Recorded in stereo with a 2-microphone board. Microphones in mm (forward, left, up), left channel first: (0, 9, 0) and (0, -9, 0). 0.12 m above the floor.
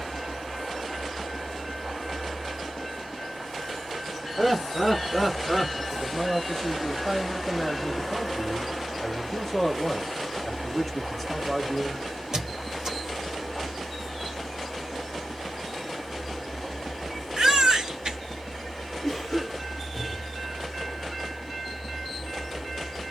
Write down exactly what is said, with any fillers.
Ah, ah, ah, ah. If my office is if I have to manage the country, I will do so at once, after which we can stop arguing.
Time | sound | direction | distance
4.4 | laughter | centre (ahead or behind) | 1.8 m
5.9 | a man speaking | 5° left (ahead or behind) | 2.0 m
12.3 | a squeak | 25° right (ahead or behind) | 1.5 m
17.4 | a baby crying | 40° right (ahead or behind) | 1.0 m
19.0 | a cough | centre (ahead or behind) | 2.5 m